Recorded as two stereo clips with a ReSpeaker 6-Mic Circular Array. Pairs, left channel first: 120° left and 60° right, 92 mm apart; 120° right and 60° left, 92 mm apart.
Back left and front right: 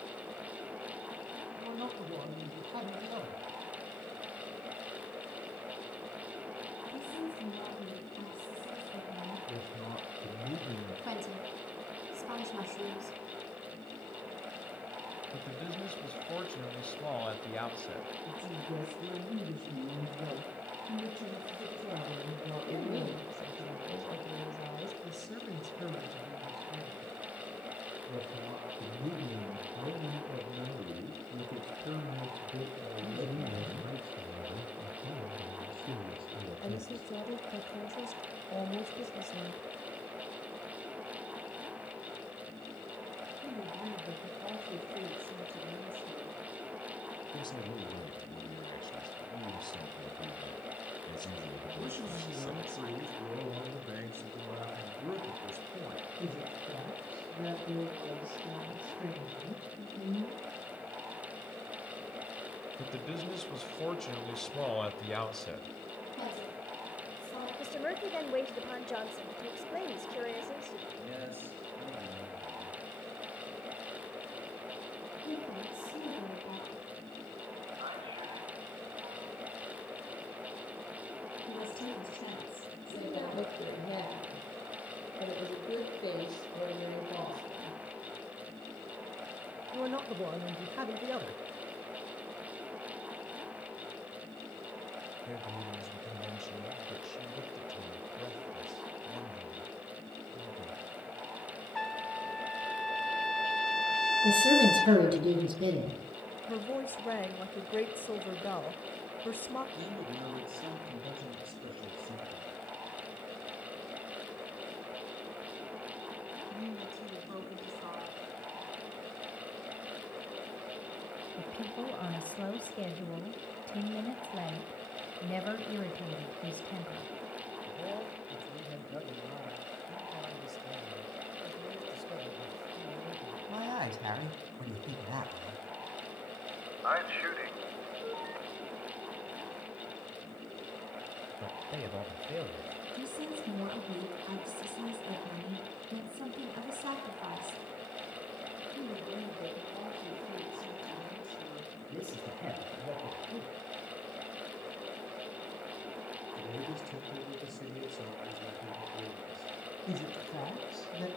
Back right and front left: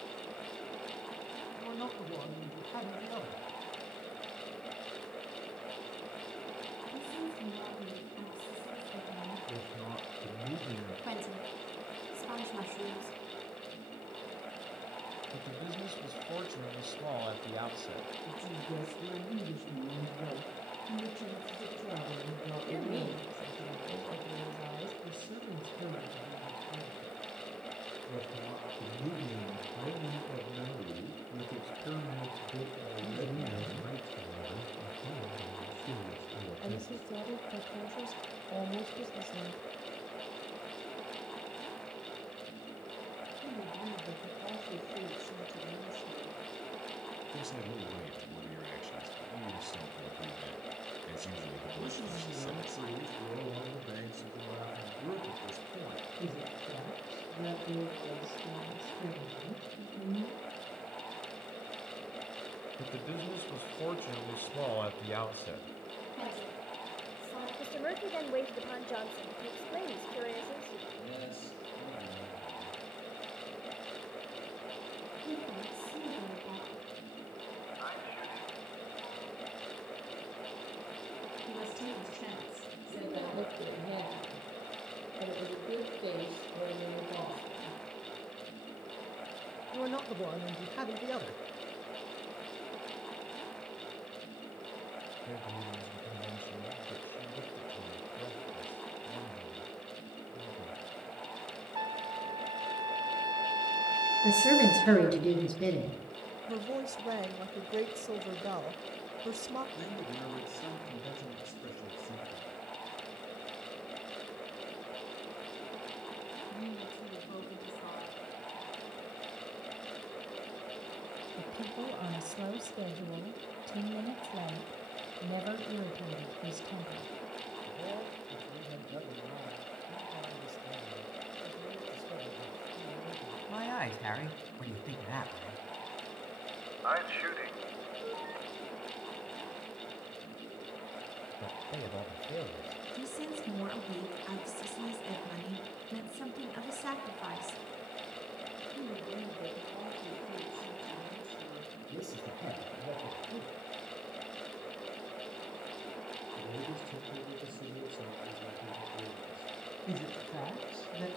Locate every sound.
1.6 s a man speaking: 60° right, 3 m
6.9 s a woman speaking: 130° left, 9 m
9.5 s a man speaking: 155° left, 3 m
11.1 s a woman speaking: 5° right, 3.5 m
15.3 s a man speaking: 50° left, 1.5 m
18.2 s a woman speaking: 25° right, 5.5 m
22.7 s a woman speaking: 135° left, 1.6 m
25.0 s a woman speaking: 30° left, 6 m
28.1 s a man speaking: 30° right, 6.5 m
33.0 s a man speaking: 60° right, 2.5 m
36.6 s a woman speaking: 165° left, 1.1 m
43.4 s a woman speaking: 5° left, 4.5 m
47.3 s a man speaking: 145° left, 2 m
51.8 s a man speaking: 5° left, 4 m
56.2 s a woman speaking: 10° left, 6 m
62.8 s a man speaking: 165° right, 1.6 m
66.2 s a woman speaking: 160° left, 10 m
67.6 s a woman speaking: 175° right, 0.9 m
71.0 s a man speaking: 125° right, 4 m
75.2 s a woman speaking: 125° left, 3 m
77.8 s a man speaking: 55° right, 3.5 m
81.5 s a woman speaking: 140° left, 8 m
82.9 s a woman speaking: 80° left, 6.5 m
89.7 s a man speaking: 40° right, 0.9 m
95.3 s a man speaking: 140° right, 1.4 m
101.8 s a trumpet: 35° left, 0.9 m
104.2 s a woman speaking: 40° right, 6 m
106.5 s a woman speaking: 65° left, 1.0 m
109.8 s a man speaking: 60° right, 5.5 m
116.5 s a woman speaking: 110° right, 3 m
121.4 s a woman speaking: 50° left, 1.5 m
127.7 s a man speaking: 30° left, 1.9 m
133.5 s a man speaking: 50° right, 2.5 m
136.8 s a man speaking: straight ahead, 1.2 m
141.4 s a man speaking: 115° right, 1.2 m
142.9 s a woman speaking: 30° right, 4 m
148.8 s a woman speaking: 85° left, 7 m
151.9 s a man speaking: 10° left, 6 m
156.3 s a man speaking: 35° left, 5.5 m
159.9 s a woman speaking: 160° left, 3 m